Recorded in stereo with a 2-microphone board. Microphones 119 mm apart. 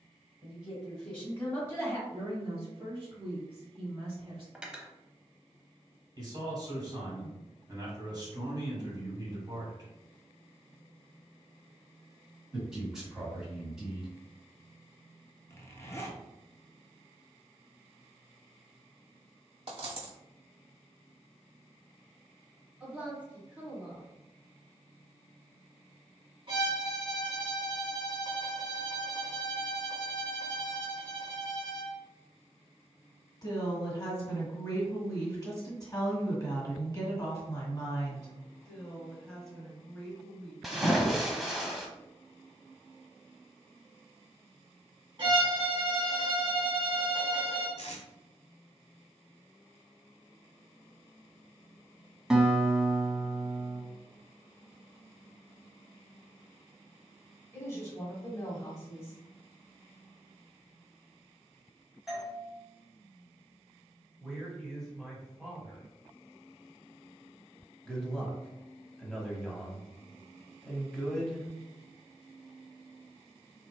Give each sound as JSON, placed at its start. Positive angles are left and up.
{"t": 0.4, "sound": "a woman speaking", "side_deg": -15, "distance_m": 1.6}
{"t": 2.1, "sound": "a woman speaking", "side_deg": -45, "distance_m": 1.5}
{"t": 4.5, "sound": "cutlery clinking", "side_deg": -5, "distance_m": 0.6}
{"t": 6.2, "sound": "a man speaking", "side_deg": -35, "distance_m": 2.0}
{"t": 12.5, "sound": "a man speaking", "side_deg": -5, "distance_m": 1.8}
{"t": 15.5, "sound": "a zipper", "side_deg": 25, "distance_m": 0.9}
{"t": 19.7, "sound": "a dropped coin", "side_deg": -55, "distance_m": 1.5}
{"t": 22.8, "sound": "a woman speaking", "side_deg": -10, "distance_m": 1.4}
{"t": 26.5, "sound": "a violin", "side_deg": -45, "distance_m": 1.3}
{"t": 33.4, "sound": "a woman speaking", "side_deg": 30, "distance_m": 1.8}
{"t": 38.6, "sound": "a woman speaking", "side_deg": 5, "distance_m": 1.3}
{"t": 40.6, "sound": "a splash", "side_deg": 0, "distance_m": 0.9}
{"t": 45.2, "sound": "a violin", "side_deg": -45, "distance_m": 1.8}
{"t": 47.8, "sound": "tape being pulled", "side_deg": 60, "distance_m": 0.7}
{"t": 52.3, "sound": "a guitar", "side_deg": -5, "distance_m": 0.7}
{"t": 57.5, "sound": "a woman speaking", "side_deg": 25, "distance_m": 1.1}
{"t": 62.1, "sound": "a doorbell", "side_deg": -5, "distance_m": 1.5}
{"t": 64.2, "sound": "a man speaking", "side_deg": 5, "distance_m": 1.5}
{"t": 67.8, "sound": "a man speaking", "side_deg": 5, "distance_m": 0.9}